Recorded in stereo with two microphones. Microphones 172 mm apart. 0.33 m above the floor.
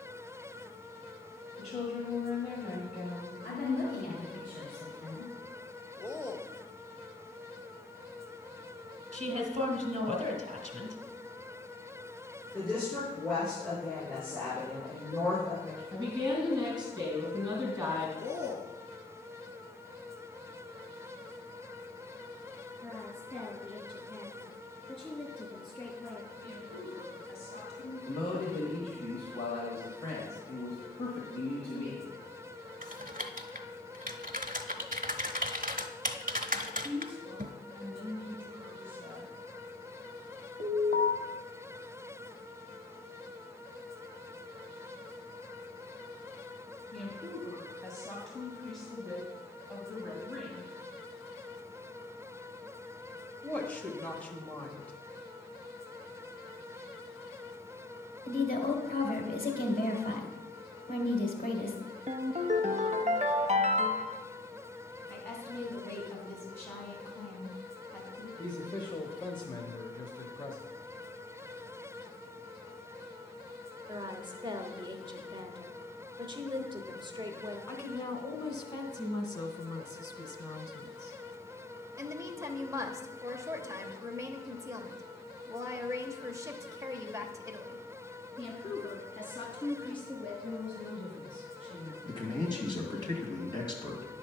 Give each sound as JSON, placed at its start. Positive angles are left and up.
{"t": 1.6, "sound": "a woman speaking", "side_deg": 45, "distance_m": 1.6}
{"t": 3.4, "sound": "a woman speaking", "side_deg": 50, "distance_m": 2.5}
{"t": 6.0, "sound": "a man speaking", "side_deg": 10, "distance_m": 1.1}
{"t": 9.1, "sound": "a woman speaking", "side_deg": -35, "distance_m": 1.5}
{"t": 12.5, "sound": "a woman speaking", "side_deg": 15, "distance_m": 5.0}
{"t": 15.9, "sound": "a woman speaking", "side_deg": -5, "distance_m": 3.5}
{"t": 18.2, "sound": "a man speaking", "side_deg": 30, "distance_m": 4.5}
{"t": 22.8, "sound": "a woman speaking", "side_deg": 35, "distance_m": 4.0}
{"t": 26.4, "sound": "a woman speaking", "side_deg": 65, "distance_m": 3.0}
{"t": 28.1, "sound": "a man speaking", "side_deg": 40, "distance_m": 1.8}
{"t": 32.8, "sound": "typing on a keyboard", "side_deg": -50, "distance_m": 0.6}
{"t": 36.6, "sound": "a woman speaking", "side_deg": -10, "distance_m": 2.5}
{"t": 40.6, "sound": "an alarm", "side_deg": 60, "distance_m": 1.2}
{"t": 46.9, "sound": "a woman speaking", "side_deg": 0, "distance_m": 1.8}
{"t": 53.4, "sound": "a woman speaking", "side_deg": 10, "distance_m": 1.3}
{"t": 58.2, "sound": "a woman speaking", "side_deg": 55, "distance_m": 1.7}
{"t": 62.1, "sound": "a ringtone", "side_deg": -40, "distance_m": 0.6}
{"t": 65.1, "sound": "a woman speaking", "side_deg": 15, "distance_m": 3.0}
{"t": 68.4, "sound": "a man speaking", "side_deg": 25, "distance_m": 1.0}
{"t": 73.9, "sound": "a woman speaking", "side_deg": -25, "distance_m": 1.0}
{"t": 77.7, "sound": "a woman speaking", "side_deg": 25, "distance_m": 1.2}
{"t": 82.0, "sound": "a woman speaking", "side_deg": -20, "distance_m": 1.0}
{"t": 88.4, "sound": "a woman speaking", "side_deg": 30, "distance_m": 3.5}
{"t": 90.4, "sound": "a woman speaking", "side_deg": 25, "distance_m": 5.5}
{"t": 92.0, "sound": "a man speaking", "side_deg": 25, "distance_m": 2.0}